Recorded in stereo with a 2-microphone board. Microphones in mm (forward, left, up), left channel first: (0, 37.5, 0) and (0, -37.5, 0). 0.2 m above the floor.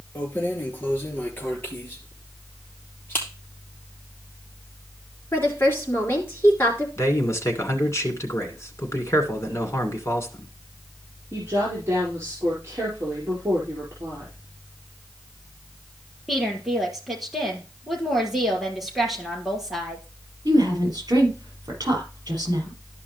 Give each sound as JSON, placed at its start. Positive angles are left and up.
{"t": 0.1, "sound": "keys jangling", "side_deg": 25, "distance_m": 2.0}
{"t": 5.3, "sound": "a woman speaking", "side_deg": 30, "distance_m": 3.5}
{"t": 7.0, "sound": "a man speaking", "side_deg": 35, "distance_m": 2.0}
{"t": 11.3, "sound": "a woman speaking", "side_deg": -35, "distance_m": 4.0}
{"t": 16.3, "sound": "a woman speaking", "side_deg": -5, "distance_m": 4.5}
{"t": 20.4, "sound": "a woman speaking", "side_deg": -50, "distance_m": 5.5}